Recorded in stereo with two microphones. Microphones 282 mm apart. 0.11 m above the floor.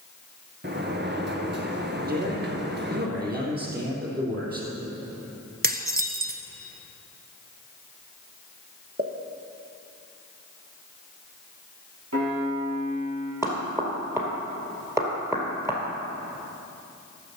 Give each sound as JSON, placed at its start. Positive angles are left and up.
{"t": 0.6, "sound": "a sliding door", "side_deg": -35, "distance_m": 1.1}
{"t": 2.1, "sound": "a man speaking", "side_deg": -30, "distance_m": 3.0}
{"t": 5.6, "sound": "dishes clattering", "side_deg": -30, "distance_m": 0.8}
{"t": 9.0, "sound": "a pop", "side_deg": -35, "distance_m": 1.2}
{"t": 12.1, "sound": "a piano", "side_deg": -55, "distance_m": 3.5}
{"t": 13.4, "sound": "knocking", "side_deg": -10, "distance_m": 2.0}